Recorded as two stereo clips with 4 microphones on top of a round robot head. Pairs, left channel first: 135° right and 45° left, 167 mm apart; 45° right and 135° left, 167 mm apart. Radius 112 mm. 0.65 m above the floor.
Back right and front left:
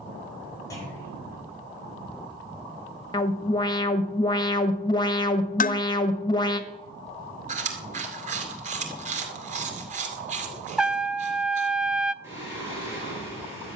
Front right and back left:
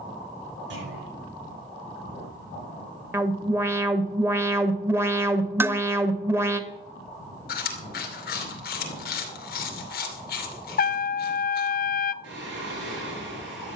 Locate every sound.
0.7 s a clunk: 150° left, 8.5 m
3.1 s an alarm: 165° right, 1.4 m
5.6 s dishes clattering: 150° right, 0.5 m
7.5 s chewing: 5° right, 2.5 m
10.8 s a trumpet: 40° right, 0.5 m
12.2 s singing: 120° left, 6 m